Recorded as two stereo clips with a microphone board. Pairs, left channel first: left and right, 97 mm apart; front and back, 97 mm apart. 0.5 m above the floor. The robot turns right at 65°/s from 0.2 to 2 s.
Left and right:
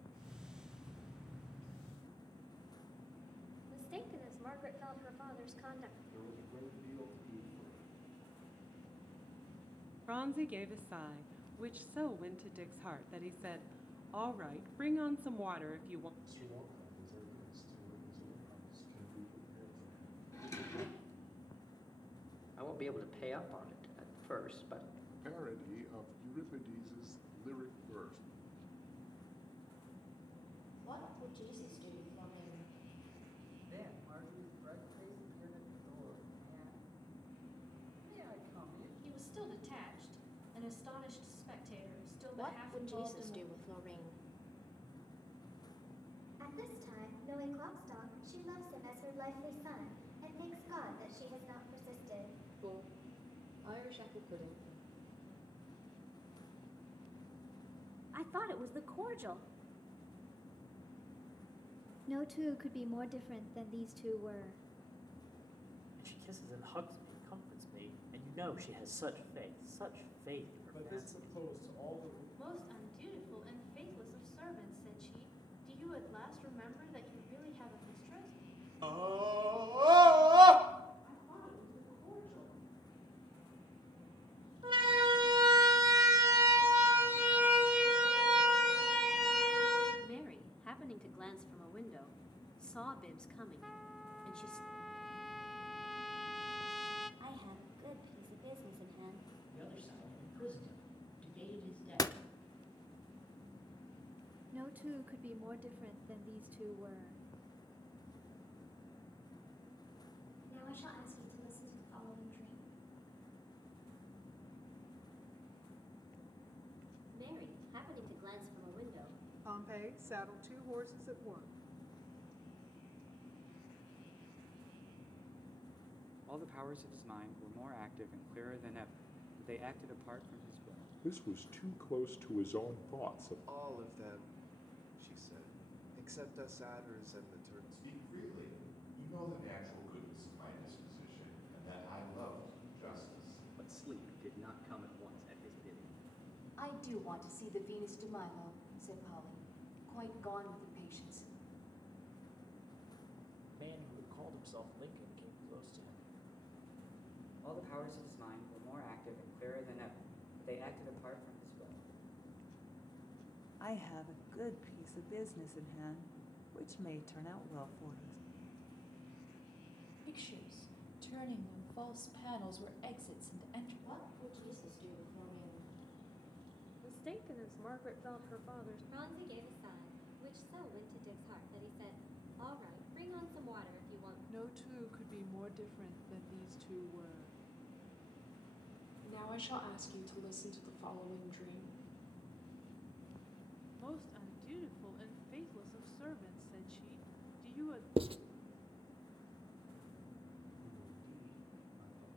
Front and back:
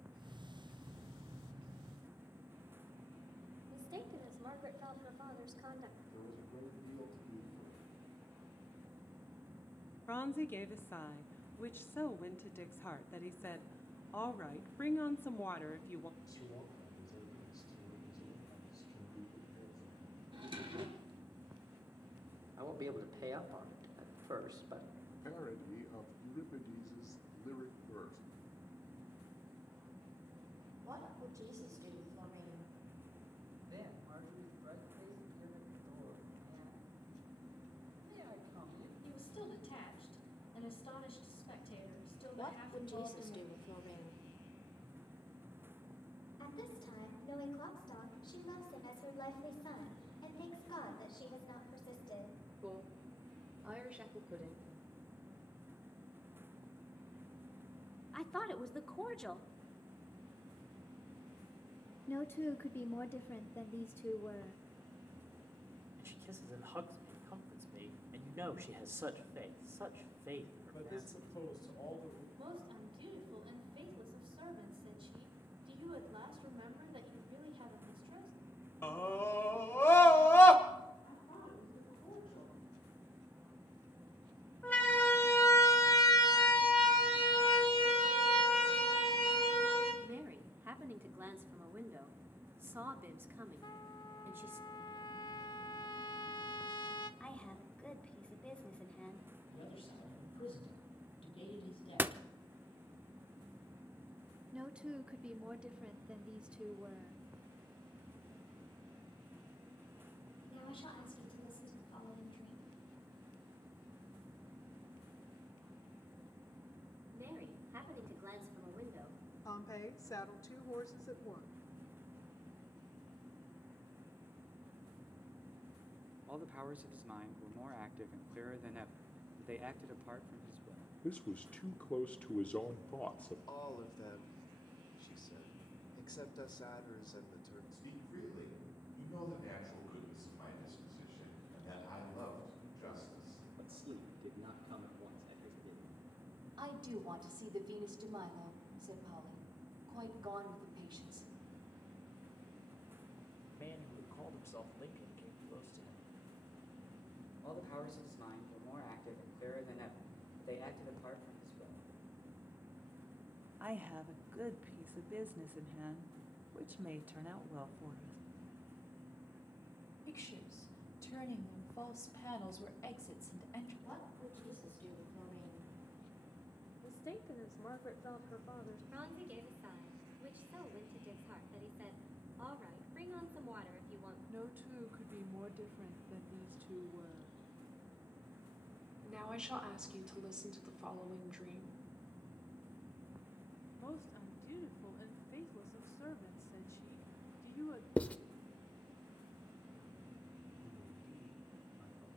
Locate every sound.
3.7 s a woman speaking: 170° right, 1.8 m
6.0 s a man speaking: 25° left, 4.5 m
10.1 s a woman speaking: 35° right, 0.7 m
16.2 s a man speaking: 45° right, 7 m
20.3 s a drawer: 145° left, 2 m
22.6 s a man speaking: 165° left, 1.6 m
25.1 s a man speaking: 10° right, 1.3 m
30.8 s a woman speaking: 120° left, 9.5 m
33.6 s a man speaking: 145° right, 4.5 m
39.0 s a woman speaking: straight ahead, 5 m
42.4 s a woman speaking: 10° left, 1.4 m
46.4 s a woman speaking: 30° right, 9.5 m
52.6 s a woman speaking: 110° right, 1.6 m
58.1 s a woman speaking: 75° right, 0.9 m
62.1 s a woman speaking: 5° right, 0.7 m
66.0 s a man speaking: 130° right, 1.4 m
70.7 s a man speaking: 40° left, 4 m
72.4 s a woman speaking: 175° left, 3.5 m
78.8 s a scream: 60° right, 2.5 m
81.0 s a woman speaking: 20° left, 7 m
84.6 s a siren: 75° right, 2 m; by 89.9 s 5° left, 3.5 m
90.0 s a woman speaking: 160° left, 1.1 m
93.6 s a trumpet: straight ahead, 0.8 m
97.2 s a woman speaking: 75° right, 2.5 m
99.5 s a man speaking: 15° left, 7.5 m
102.0 s a door slam: 120° left, 0.6 m
104.5 s a woman speaking: 125° right, 0.7 m
110.5 s a woman speaking: 25° left, 7 m
117.1 s a woman speaking: 125° right, 3 m
119.5 s a woman speaking: 35° right, 1.0 m
126.3 s a man speaking: 135° right, 0.7 m
131.0 s a man speaking: 60° left, 0.7 m
133.5 s a man speaking: 35° right, 1.3 m
137.7 s a man speaking: 50° left, 9.5 m
143.6 s a man speaking: 175° right, 7.5 m
146.6 s a woman speaking: 150° left, 3 m
153.5 s a man speaking: 60° right, 1.8 m
157.4 s a man speaking: 35° left, 2.0 m
163.6 s a woman speaking: 125° left, 0.8 m
170.1 s a woman speaking: 55° left, 2.0 m
173.8 s a woman speaking: 70° left, 7 m
176.8 s a woman speaking: 15° left, 0.8 m
178.9 s a woman speaking: 115° right, 1.6 m
184.3 s a woman speaking: 165° right, 0.7 m
189.0 s a woman speaking: 100° left, 2.5 m
193.8 s a woman speaking: 15° left, 0.7 m
198.0 s writing: 75° right, 0.5 m
200.6 s a man speaking: 85° right, 2 m